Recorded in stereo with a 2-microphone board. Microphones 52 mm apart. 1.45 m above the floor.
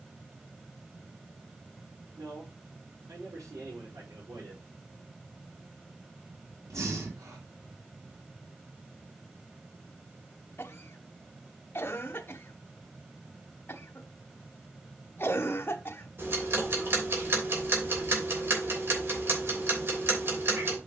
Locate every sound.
2.2 s a man speaking: 75° right (ahead or behind), 5.5 m
6.7 s breathing: 65° right (ahead or behind), 2 m
10.6 s a cough: 40° left (ahead or behind), 0.6 m
16.2 s ticking: 45° right (ahead or behind), 3 m